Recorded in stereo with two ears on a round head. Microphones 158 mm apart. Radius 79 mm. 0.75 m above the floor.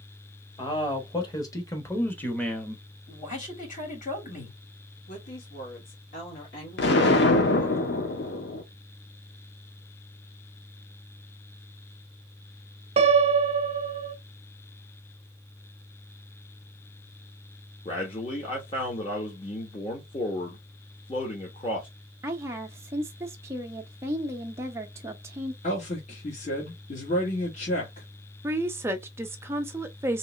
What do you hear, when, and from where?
0.6 s a man speaking: 25° left (ahead or behind), 1.7 m; by 2.8 s centre (ahead or behind), 0.9 m
3.1 s a man speaking: 50° left (ahead or behind), 1.9 m
5.1 s a woman speaking: 70° left (ahead or behind), 2.0 m
6.8 s an explosion: 70° left (ahead or behind), 1.0 m
13.0 s a piano: 35° right (ahead or behind), 0.5 m
17.9 s a man speaking: 30° left (ahead or behind), 1.0 m
22.2 s a woman speaking: 15° right (ahead or behind), 0.6 m
25.6 s a man speaking: 45° left (ahead or behind), 1.7 m
28.4 s a woman speaking: 15° right (ahead or behind), 0.6 m